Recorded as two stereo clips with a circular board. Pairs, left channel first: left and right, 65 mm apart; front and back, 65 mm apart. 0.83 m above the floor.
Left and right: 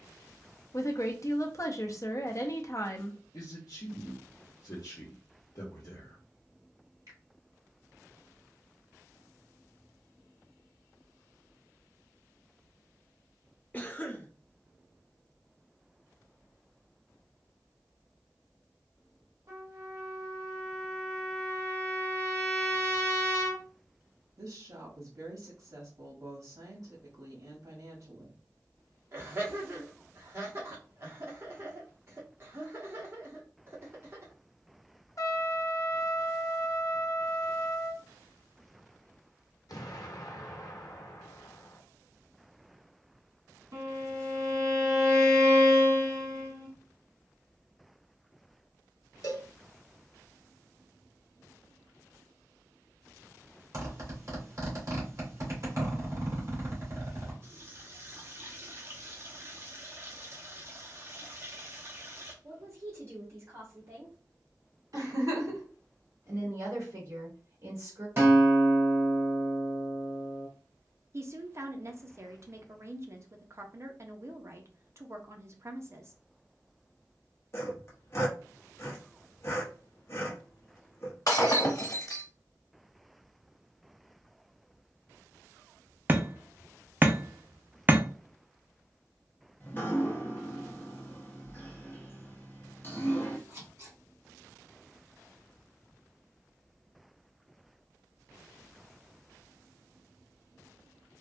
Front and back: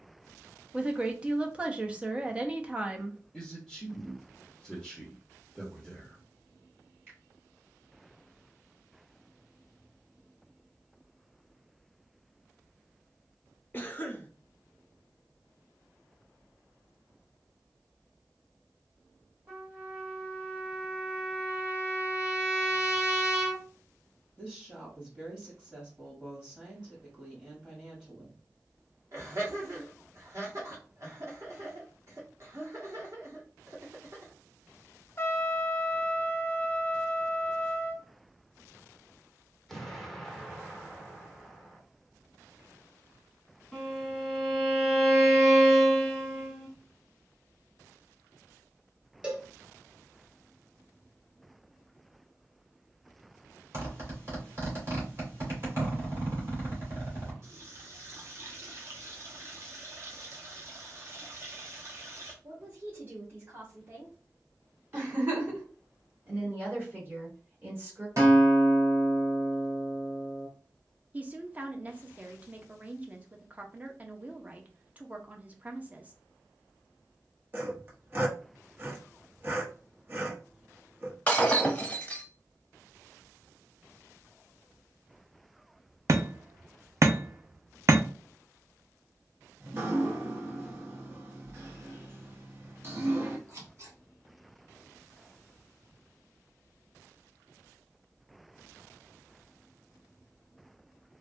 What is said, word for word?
With a great deal of pleasure, sir, at any time. "Is it you," said she, "that were there?" This shop was very successful both scientifically and financially. What was he to do with these costly things? And in the other figure, inscription. He soon found it necessary to make arrangements with a carpenter and a wheelwright to work on his premises.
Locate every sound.
0.7 s a woman speaking: 110° left, 0.7 m
3.3 s a man speaking: 85° left, 0.9 m
7.1 s a finger snap: 115° right, 2 m
13.7 s a cough: 40° left, 0.7 m
19.5 s a trumpet: 115° right, 1.8 m
24.4 s a woman speaking: 110° right, 1.8 m
29.1 s laughter: 140° right, 1.6 m
35.2 s a trumpet: 55° left, 0.5 m
39.7 s an explosion: 85° left, 0.8 m
43.7 s a violin: 90° right, 1.3 m
49.2 s a cowbell: 110° left, 0.7 m
53.7 s a zipper: 130° right, 2 m
57.4 s a running tap: 140° right, 0.9 m
62.4 s a woman speaking: 125° right, 1.2 m
64.9 s a giggle: 125° right, 2 m
66.3 s a woman speaking: 125° right, 2 m
68.2 s a guitar: 145° right, 1.5 m
71.1 s a woman speaking: 120° right, 0.7 m
77.5 s sawing: 130° left, 1.0 m
81.3 s breaking glass: 65° left, 1.0 m
86.1 s hammering: 150° right, 0.5 m
89.6 s dripping: 140° left, 1.0 m
93.5 s scissors: 140° right, 1.7 m